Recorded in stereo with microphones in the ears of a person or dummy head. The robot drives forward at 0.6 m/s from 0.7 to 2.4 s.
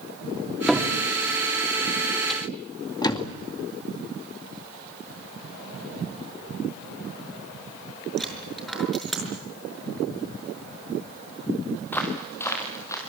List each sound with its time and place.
0.7 s a cupboard door: centre (ahead or behind), 3 m
3.0 s a door slam: 20° left (ahead or behind), 2 m
8.2 s a dropped coin: centre (ahead or behind), 6 m
11.9 s footsteps: 10° left (ahead or behind), 5 m; by 13.0 s 20° left (ahead or behind), 6.5 m